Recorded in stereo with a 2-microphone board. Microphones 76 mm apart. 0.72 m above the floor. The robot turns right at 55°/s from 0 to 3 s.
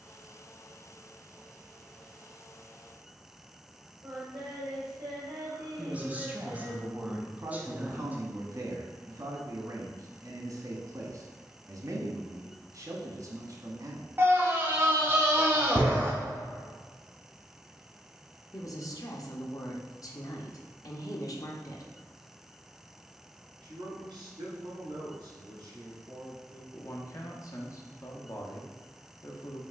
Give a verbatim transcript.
He was distressed that the word Protestant accounting were there and thought it be arranged and in its favored place, as maybe would be shelter this much from animal. There was a stress on the word tonight, and Hamish marked it. She wrote stiff little notes in which she informed people. But one cannot sense without a body, therefore the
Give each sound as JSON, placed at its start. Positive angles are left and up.
{"t": 4.0, "sound": "singing", "side_deg": -50, "distance_m": 1.6}
{"t": 5.8, "sound": "a woman speaking", "side_deg": -20, "distance_m": 0.8}
{"t": 7.3, "sound": "a man speaking", "side_deg": -45, "distance_m": 0.8}
{"t": 14.2, "sound": "a scream", "side_deg": -30, "distance_m": 0.6}
{"t": 18.5, "sound": "a woman speaking", "side_deg": 50, "distance_m": 0.7}
{"t": 23.6, "sound": "a man speaking", "side_deg": -65, "distance_m": 1.6}
{"t": 26.7, "sound": "a man speaking", "side_deg": 45, "distance_m": 0.7}